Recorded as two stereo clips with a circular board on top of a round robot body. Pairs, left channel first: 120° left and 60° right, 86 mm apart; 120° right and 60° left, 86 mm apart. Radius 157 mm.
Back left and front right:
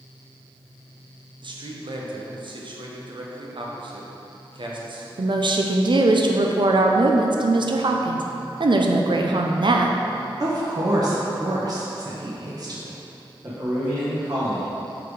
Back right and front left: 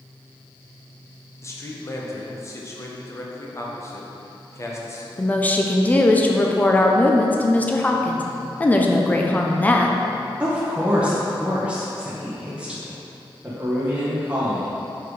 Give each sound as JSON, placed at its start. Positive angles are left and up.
{"t": 1.4, "sound": "a man speaking", "azimuth_deg": -65, "distance_m": 1.3}
{"t": 5.2, "sound": "a woman speaking", "azimuth_deg": -50, "distance_m": 0.7}
{"t": 10.4, "sound": "a woman speaking", "azimuth_deg": -15, "distance_m": 1.0}
{"t": 13.4, "sound": "a man speaking", "azimuth_deg": -10, "distance_m": 1.3}